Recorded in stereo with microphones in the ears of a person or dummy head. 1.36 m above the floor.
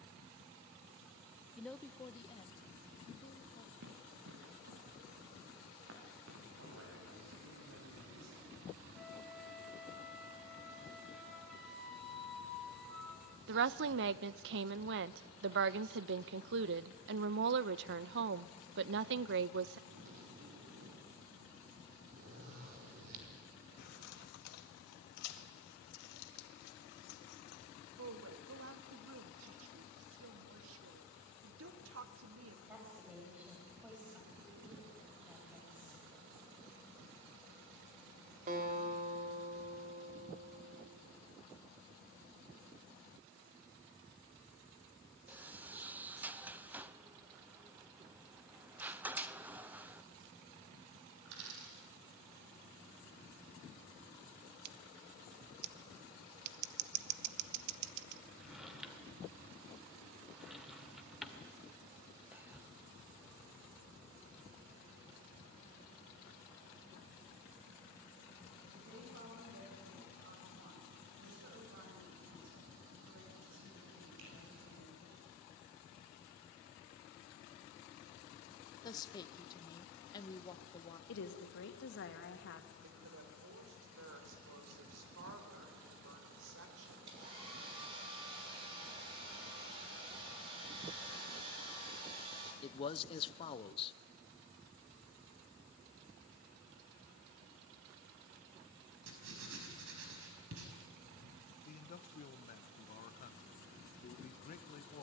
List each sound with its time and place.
1.6 s a woman speaking: centre (ahead or behind), 0.6 m; by 3.7 s 35° left (ahead or behind), 1.8 m
3.8 s running footsteps: 65° right (ahead or behind), 4 m; by 7.4 s 75° right (ahead or behind), 6.5 m
6.6 s a man speaking: 80° right, 8.5 m
8.9 s a flute: centre (ahead or behind), 4 m
13.5 s a woman speaking: 60° right (ahead or behind), 0.7 m
19.9 s a zipper: 45° right (ahead or behind), 4.5 m
23.8 s keys jangling: 65° left (ahead or behind), 1.4 m
28.0 s a woman speaking: 80° right, 2.5 m
32.7 s a woman speaking: 5° right (ahead or behind), 6.5 m
38.5 s a guitar: 45° right (ahead or behind), 3 m
45.3 s a sliding door: 5° right (ahead or behind), 0.5 m
51.2 s a dropped coin: 65° right (ahead or behind), 3 m
54.6 s scissors: 60° right (ahead or behind), 1.2 m
58.3 s a drawer: centre (ahead or behind), 1.9 m
62.3 s whispering: 10° right (ahead or behind), 0.6 m
68.7 s a woman speaking: 65° right (ahead or behind), 9 m
74.2 s a finger snap: 85° right, 8 m
78.8 s a woman speaking: 25° left (ahead or behind), 1.6 m
81.1 s a woman speaking: 70° left (ahead or behind), 2.5 m
82.8 s a woman speaking: 80° right, 4 m
87.1 s a hair dryer: 30° right (ahead or behind), 5.5 m
92.6 s a man speaking: 30° left (ahead or behind), 0.7 m
99.1 s writing: 80° right, 5 m
101.6 s a man speaking: 45° left (ahead or behind), 0.9 m